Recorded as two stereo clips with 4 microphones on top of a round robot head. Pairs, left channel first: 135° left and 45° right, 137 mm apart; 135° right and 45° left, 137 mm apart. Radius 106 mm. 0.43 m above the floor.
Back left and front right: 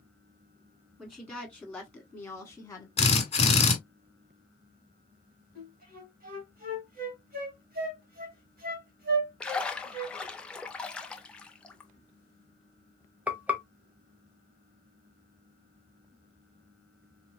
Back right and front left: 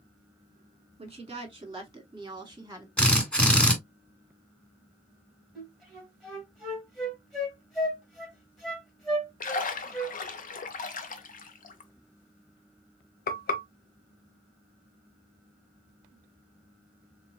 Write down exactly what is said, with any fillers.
When she died, she left me all she had.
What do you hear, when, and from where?
1.0 s a woman speaking: 30° left, 1.6 m; by 2.9 s 95° left, 1.4 m
3.0 s a drill: 145° left, 1.7 m
5.5 s a flute: 45° right, 2 m
9.4 s a splash: 145° right, 0.7 m
13.3 s frying: 125° right, 0.9 m